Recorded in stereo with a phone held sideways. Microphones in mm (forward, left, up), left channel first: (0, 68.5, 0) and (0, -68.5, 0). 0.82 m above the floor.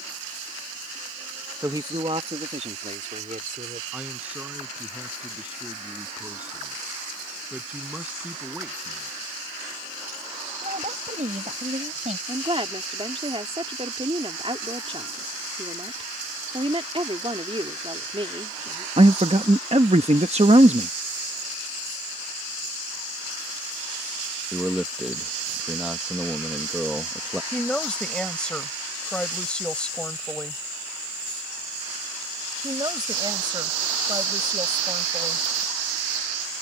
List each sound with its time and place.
1.6 s a man speaking: 20° right (ahead or behind); by 3.8 s 65° right (ahead or behind)
3.9 s a man speaking: 10° right (ahead or behind)
10.6 s a woman speaking: 65° right (ahead or behind)
12.3 s a woman speaking: 45° right (ahead or behind)
19.0 s a man speaking: 50° right (ahead or behind)
24.5 s a man speaking: 5° right (ahead or behind)
27.5 s a woman speaking: 10° left (ahead or behind)
32.6 s a woman speaking: 30° right (ahead or behind)